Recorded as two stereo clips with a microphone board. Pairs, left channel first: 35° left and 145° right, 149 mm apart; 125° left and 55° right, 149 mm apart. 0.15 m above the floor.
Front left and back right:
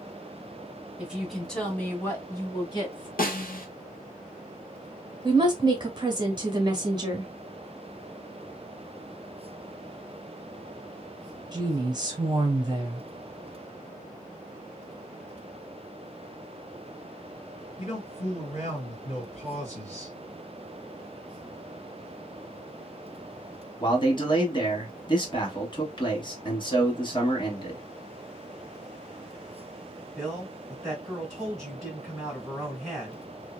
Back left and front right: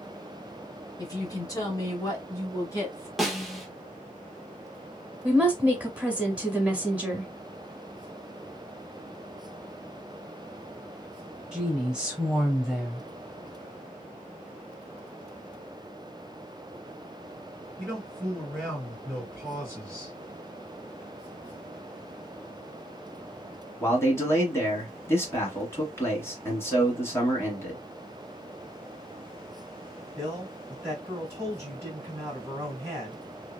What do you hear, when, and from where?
1.0 s a woman speaking: 140° left, 1.3 m; by 3.1 s 65° left, 1.6 m
3.2 s a snare drum: 35° left, 0.8 m
5.2 s a woman speaking: 130° right, 1.2 m
11.5 s a woman speaking: 135° right, 1.3 m
17.8 s a man speaking: 55° left, 2.5 m
23.8 s a man speaking: 65° left, 1.2 m
30.2 s a man speaking: 45° right, 1.6 m